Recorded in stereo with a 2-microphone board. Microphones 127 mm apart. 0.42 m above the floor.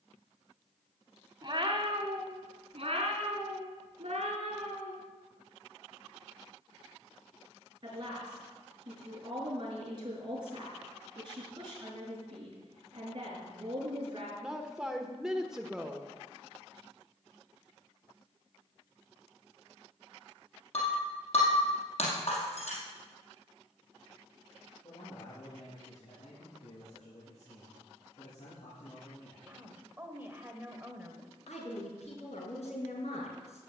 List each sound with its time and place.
1.4 s a cat meowing: 40° right (ahead or behind), 1.7 m; by 4.9 s 60° right (ahead or behind), 4 m
7.8 s a woman speaking: 40° right (ahead or behind), 5.5 m
14.4 s a woman speaking: 5° right (ahead or behind), 1.0 m
20.7 s breaking glass: 65° left (ahead or behind), 5 m
24.8 s a man speaking: 75° left (ahead or behind), 7 m
29.5 s a woman speaking: 15° right (ahead or behind), 1.8 m
31.5 s a woman speaking: 70° left (ahead or behind), 5 m